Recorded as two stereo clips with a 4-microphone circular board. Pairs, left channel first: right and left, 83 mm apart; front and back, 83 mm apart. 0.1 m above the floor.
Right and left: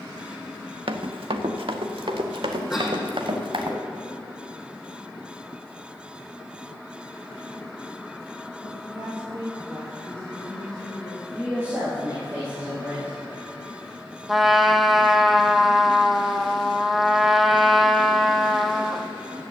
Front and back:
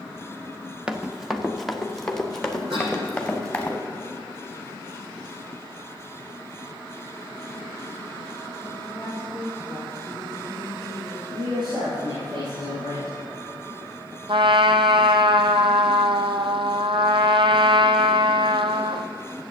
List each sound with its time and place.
0.9 s running footsteps: 100° left, 1.1 m; by 3.7 s 80° left, 2.5 m
2.7 s a cough: 175° left, 4.5 m
8.6 s a woman speaking: 130° left, 4.5 m
11.3 s a woman speaking: 150° left, 5 m
14.3 s a trumpet: straight behind, 0.5 m